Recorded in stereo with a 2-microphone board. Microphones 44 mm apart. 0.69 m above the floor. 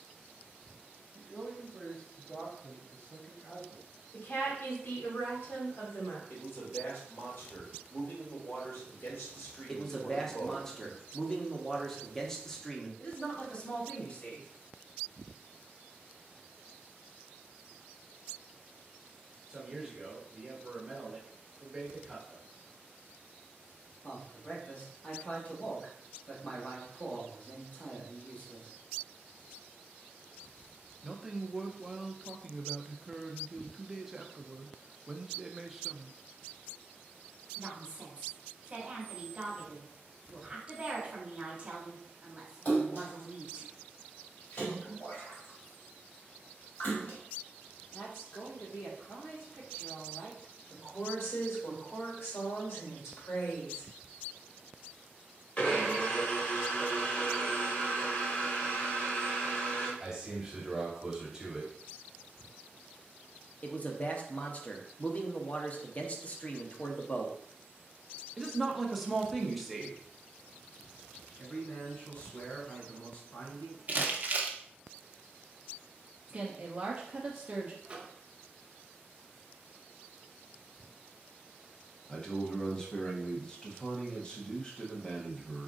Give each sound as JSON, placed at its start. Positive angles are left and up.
{"t": 1.1, "sound": "a man speaking", "side_deg": 5, "distance_m": 1.2}
{"t": 4.1, "sound": "a woman speaking", "side_deg": 65, "distance_m": 1.9}
{"t": 6.3, "sound": "a man speaking", "side_deg": 75, "distance_m": 2.0}
{"t": 9.7, "sound": "a man speaking", "side_deg": 15, "distance_m": 0.9}
{"t": 13.0, "sound": "a woman speaking", "side_deg": 35, "distance_m": 1.4}
{"t": 19.5, "sound": "a man speaking", "side_deg": -25, "distance_m": 1.3}
{"t": 24.0, "sound": "a man speaking", "side_deg": 40, "distance_m": 1.4}
{"t": 31.0, "sound": "a man speaking", "side_deg": -5, "distance_m": 0.5}
{"t": 37.6, "sound": "a woman speaking", "side_deg": -20, "distance_m": 1.5}
{"t": 42.6, "sound": "a splash", "side_deg": 65, "distance_m": 2.5}
{"t": 47.9, "sound": "a woman speaking", "side_deg": 65, "distance_m": 1.5}
{"t": 50.7, "sound": "a woman speaking", "side_deg": 75, "distance_m": 2.0}
{"t": 55.6, "sound": "a blender", "side_deg": 40, "distance_m": 1.3}
{"t": 60.0, "sound": "a man speaking", "side_deg": -10, "distance_m": 1.5}
{"t": 63.6, "sound": "a man speaking", "side_deg": 35, "distance_m": 0.7}
{"t": 68.4, "sound": "a woman speaking", "side_deg": 0, "distance_m": 0.7}
{"t": 71.4, "sound": "a man speaking", "side_deg": 40, "distance_m": 1.9}
{"t": 73.9, "sound": "crumpling", "side_deg": -40, "distance_m": 0.6}
{"t": 76.3, "sound": "a woman speaking", "side_deg": -25, "distance_m": 0.7}
{"t": 77.8, "sound": "a microwave", "side_deg": -25, "distance_m": 0.7}
{"t": 82.1, "sound": "a man speaking", "side_deg": 25, "distance_m": 0.8}